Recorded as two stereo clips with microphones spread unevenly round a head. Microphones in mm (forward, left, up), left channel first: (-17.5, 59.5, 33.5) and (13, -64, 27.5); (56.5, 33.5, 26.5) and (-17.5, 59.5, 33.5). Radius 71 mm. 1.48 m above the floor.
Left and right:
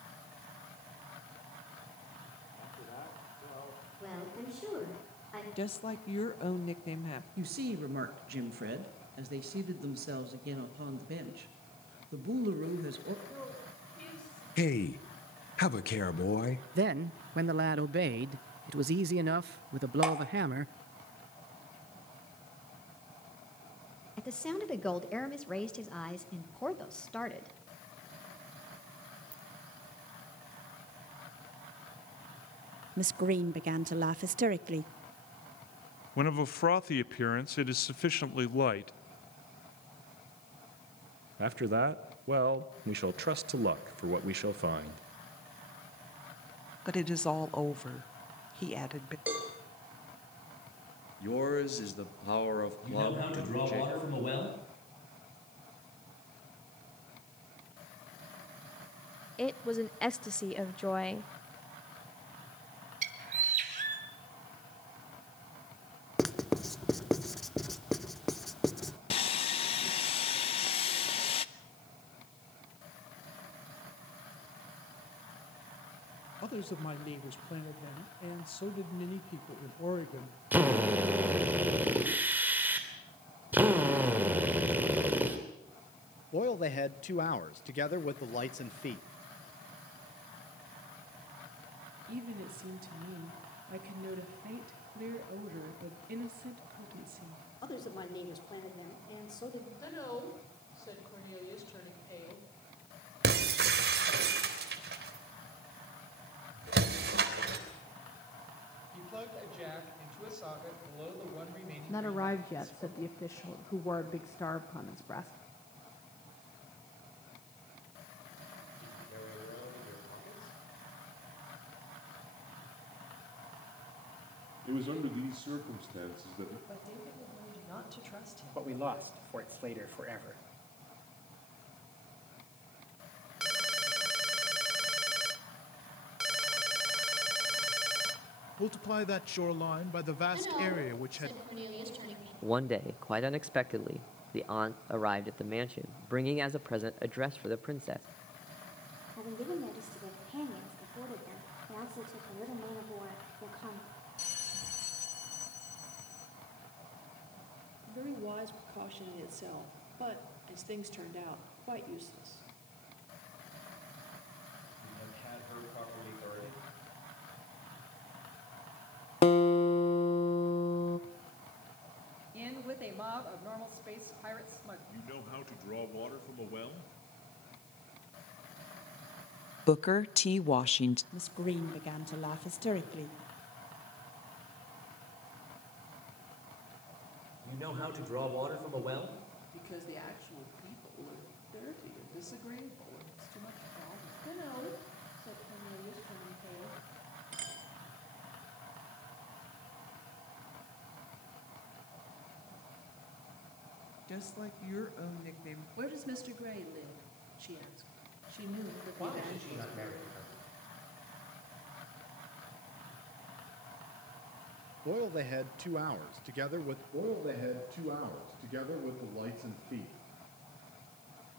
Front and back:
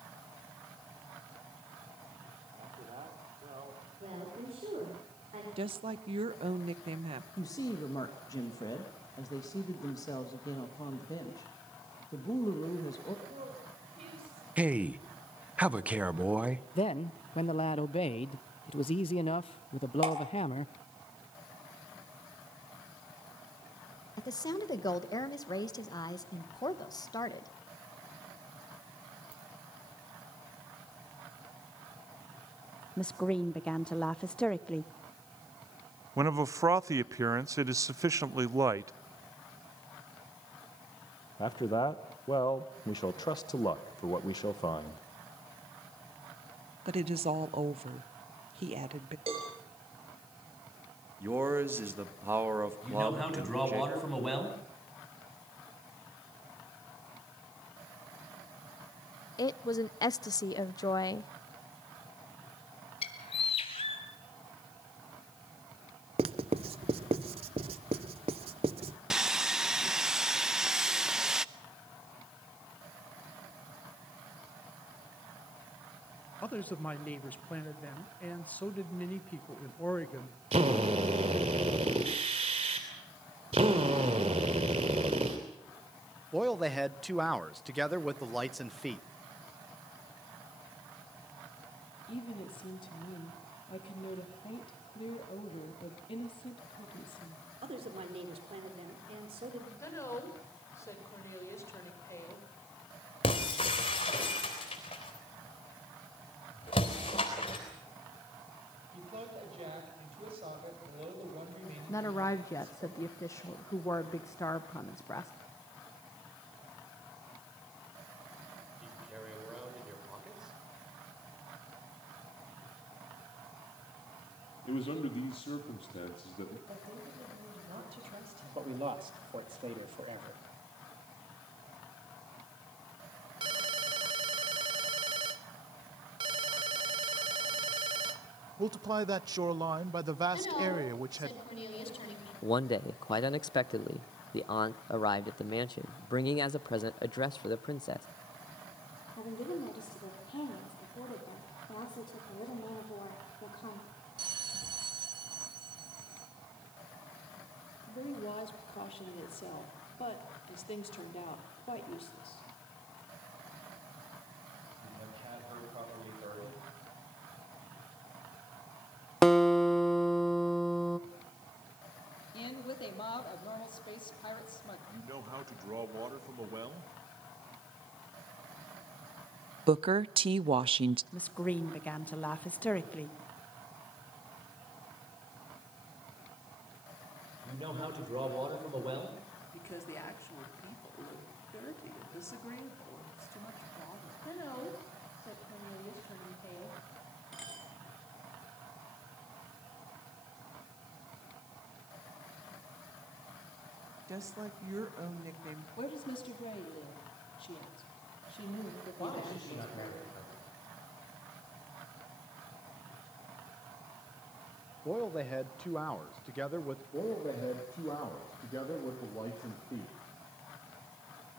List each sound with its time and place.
2.6 s a man speaking: 145° left, 4 m
4.0 s a woman speaking: 170° right, 6 m
5.6 s a woman speaking: 155° left, 1.2 m
7.4 s a woman speaking: 80° right, 2 m
13.2 s a woman speaking: 175° right, 6.5 m
14.6 s a man speaking: 85° left, 1.0 m
16.8 s a man speaking: 65° right, 0.5 m
20.0 s dripping: 165° right, 2.5 m
24.2 s a woman speaking: 20° left, 2.0 m
29.3 s a ringtone: 155° right, 10 m
33.0 s a woman speaking: 105° right, 0.5 m
36.2 s a man speaking: 105° left, 0.6 m
41.4 s a man speaking: 80° right, 1.1 m
46.9 s a woman speaking: 175° right, 0.7 m
49.3 s a cowbell: 155° right, 5.5 m
51.2 s a man speaking: 95° left, 1.9 m
52.8 s a man speaking: 70° left, 10 m
59.4 s a woman speaking: 20° left, 0.5 m
63.0 s a bird: 45° right, 2 m
66.2 s writing: 170° right, 0.6 m
69.1 s sawing: 85° left, 0.7 m
76.4 s a woman speaking: 50° left, 1.7 m
80.5 s a drill: 155° right, 3 m
86.3 s a man speaking: 70° left, 0.8 m
92.1 s a woman speaking: 60° right, 3.5 m
97.6 s a woman speaking: 165° left, 4.5 m
99.8 s a woman speaking: 35° left, 7 m
103.2 s breaking glass: 70° right, 3.5 m
108.9 s a woman speaking: 160° right, 7 m
111.9 s a woman speaking: 35° left, 1.4 m
118.8 s a man speaking: 80° left, 5.5 m
124.7 s a man speaking: 20° right, 2.5 m
126.7 s a woman speaking: 170° right, 7 m
128.6 s a man speaking: 155° right, 3 m
133.4 s a ringtone: 165° right, 0.8 m
138.6 s a man speaking: 115° left, 0.6 m
140.3 s a woman speaking: 25° right, 7 m
142.4 s a man speaking: 5° left, 0.6 m
149.2 s a woman speaking: 10° left, 3.5 m
154.2 s a bell: 135° left, 1.5 m
157.8 s a woman speaking: 35° right, 3.5 m
164.8 s a man speaking: 145° left, 9.5 m
169.2 s a guitar: 65° left, 0.9 m
172.3 s a woman speaking: straight ahead, 3.5 m
174.9 s a man speaking: 115° left, 2.5 m
179.7 s a woman speaking: 150° left, 0.6 m
181.1 s a woman speaking: 50° left, 1.3 m
187.4 s a man speaking: 145° right, 5.5 m
189.5 s a woman speaking: 35° left, 4 m
194.2 s a woman speaking: 35° left, 4.5 m
197.3 s a clink: 115° right, 6.5 m
204.1 s a woman speaking: 110° left, 2.5 m
205.8 s a woman speaking: 60° right, 4 m
209.0 s a man speaking: 20° left, 6.5 m
214.8 s a man speaking: 105° right, 1.1 m
216.9 s a man speaking: 90° right, 3 m